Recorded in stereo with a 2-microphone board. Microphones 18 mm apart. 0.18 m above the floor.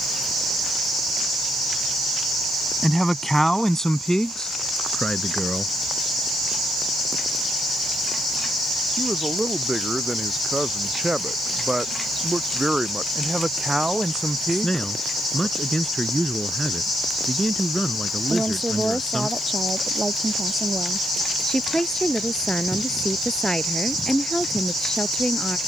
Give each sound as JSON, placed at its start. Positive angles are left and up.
{"t": 2.8, "sound": "a man speaking", "side_deg": 5}
{"t": 9.0, "sound": "a man speaking", "side_deg": -40}
{"t": 13.2, "sound": "a man speaking", "side_deg": -35}
{"t": 14.5, "sound": "a man speaking", "side_deg": 35}
{"t": 18.3, "sound": "a woman speaking", "side_deg": -5}
{"t": 21.5, "sound": "a woman speaking", "side_deg": 40}